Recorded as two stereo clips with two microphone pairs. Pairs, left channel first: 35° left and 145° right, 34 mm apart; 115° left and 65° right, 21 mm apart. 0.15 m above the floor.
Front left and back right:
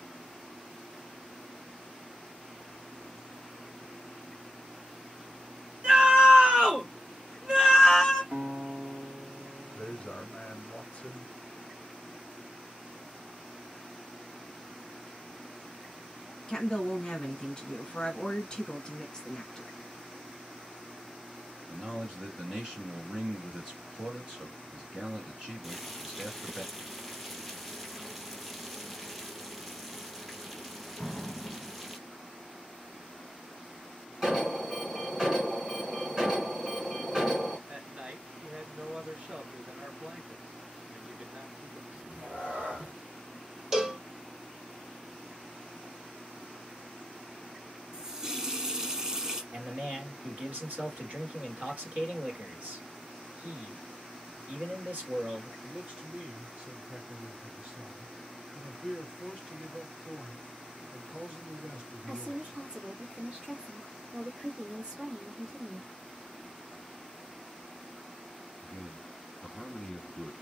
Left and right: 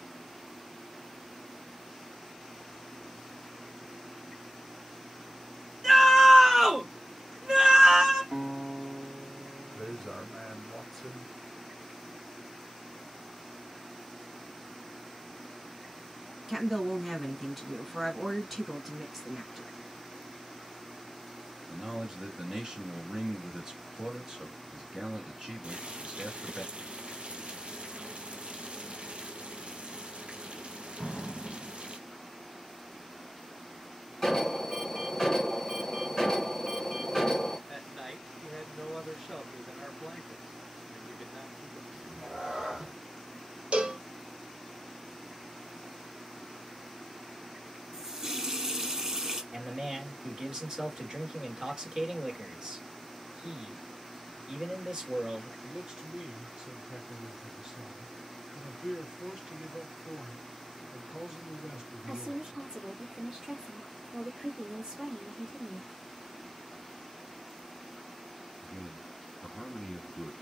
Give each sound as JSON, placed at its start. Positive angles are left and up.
{"t": 5.8, "sound": "a scream", "azimuth_deg": -150, "distance_m": 2.0}
{"t": 8.3, "sound": "a guitar", "azimuth_deg": -115, "distance_m": 1.3}
{"t": 9.8, "sound": "a man speaking", "azimuth_deg": 30, "distance_m": 1.3}
{"t": 16.5, "sound": "a woman speaking", "azimuth_deg": -5, "distance_m": 1.5}
{"t": 21.7, "sound": "a man speaking", "azimuth_deg": -95, "distance_m": 1.9}
{"t": 25.6, "sound": "boiling", "azimuth_deg": -55, "distance_m": 0.9}
{"t": 31.0, "sound": "an explosion", "azimuth_deg": -65, "distance_m": 1.6}
{"t": 34.2, "sound": "an alarm", "azimuth_deg": 165, "distance_m": 2.5}
{"t": 37.7, "sound": "a man speaking", "azimuth_deg": -160, "distance_m": 1.7}
{"t": 41.9, "sound": "a cat meowing", "azimuth_deg": -125, "distance_m": 1.7}
{"t": 43.7, "sound": "a cowbell", "azimuth_deg": -65, "distance_m": 1.5}
{"t": 47.9, "sound": "a running tap", "azimuth_deg": -90, "distance_m": 0.8}
{"t": 49.5, "sound": "a man speaking", "azimuth_deg": -120, "distance_m": 1.8}
{"t": 55.6, "sound": "a man speaking", "azimuth_deg": -115, "distance_m": 2.0}
{"t": 62.1, "sound": "a woman speaking", "azimuth_deg": -115, "distance_m": 1.8}
{"t": 68.6, "sound": "a man speaking", "azimuth_deg": 110, "distance_m": 1.1}